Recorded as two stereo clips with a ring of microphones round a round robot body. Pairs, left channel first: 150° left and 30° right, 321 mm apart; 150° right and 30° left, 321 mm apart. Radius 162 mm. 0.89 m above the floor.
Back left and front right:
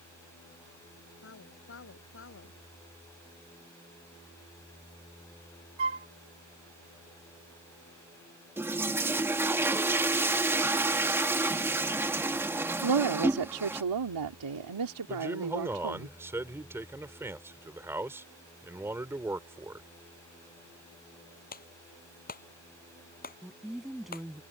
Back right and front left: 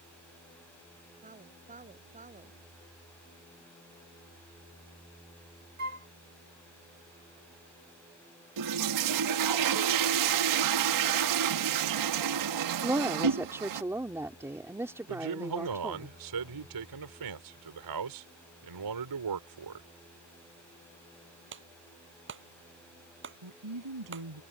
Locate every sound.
1.2 s a woman speaking: 100° left
5.8 s a flute: 35° right
8.6 s a toilet flushing: 55° left
12.8 s a woman speaking: 50° right
15.1 s a man speaking: 55° left
21.5 s a clap: 85° left
23.4 s a woman speaking: 60° left